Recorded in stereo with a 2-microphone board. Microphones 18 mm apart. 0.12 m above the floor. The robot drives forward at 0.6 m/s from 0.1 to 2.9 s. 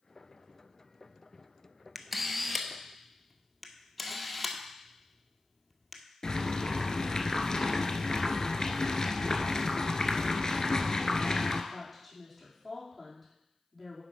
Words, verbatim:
But to Mister Falkland, there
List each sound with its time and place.
1.9 s a camera shutter: 10° right (ahead or behind), 0.7 m; by 6.0 s 5° right (ahead or behind), 1.1 m
6.2 s boiling: 45° left (ahead or behind), 1.4 m
11.7 s a woman speaking: 5° right (ahead or behind), 4.5 m